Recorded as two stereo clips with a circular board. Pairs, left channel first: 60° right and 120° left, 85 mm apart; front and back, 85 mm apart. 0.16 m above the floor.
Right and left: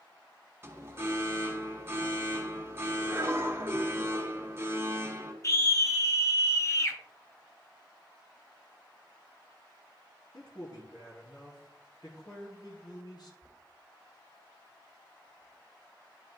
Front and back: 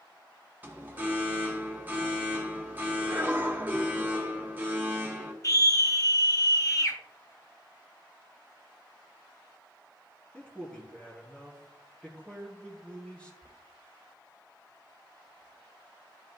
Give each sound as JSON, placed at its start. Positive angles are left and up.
{"t": 0.6, "sound": "an alarm", "azimuth_deg": 135, "distance_m": 1.4}
{"t": 5.4, "sound": "a scream", "azimuth_deg": -25, "distance_m": 1.8}
{"t": 10.3, "sound": "a man speaking", "azimuth_deg": -75, "distance_m": 3.0}
{"t": 13.4, "sound": "knocking", "azimuth_deg": 45, "distance_m": 2.0}